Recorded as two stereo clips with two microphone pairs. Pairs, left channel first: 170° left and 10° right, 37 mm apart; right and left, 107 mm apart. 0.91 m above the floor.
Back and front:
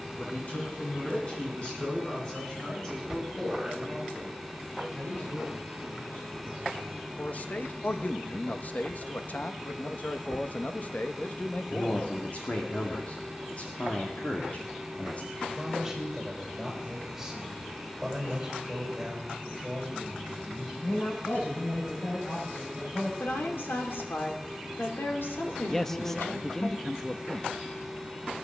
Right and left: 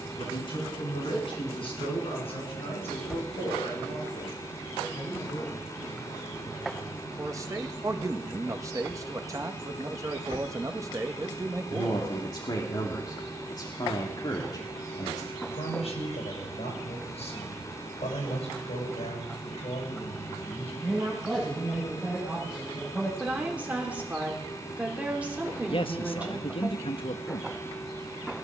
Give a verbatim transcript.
When he took from the rich, he bestowed on such knights as were poor and lawful. For a state or union of states to attack with military force another state is to make war. Loyalty in its great numbers, its defiant courage, and its... I promise you that I will not make a scene. But I must go down to the drawing room. You're not pledging any emphatic opposite to the point. But I am satisfied that there is something... Yes, he said, beginning to come to a point.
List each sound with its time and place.
0.1 s a man speaking: 140° right, 8.5 m; by 4.3 s 95° right, 8 m
4.9 s a man speaking: 135° right, 10 m
7.2 s a man speaking: 140° left, 1.2 m
11.7 s a man speaking: 140° right, 2 m
15.3 s a man speaking: 90° right, 6.5 m
20.8 s a man speaking: 175° left, 6 m
23.2 s a woman speaking: 165° left, 3 m
25.7 s a man speaking: 110° right, 1.0 m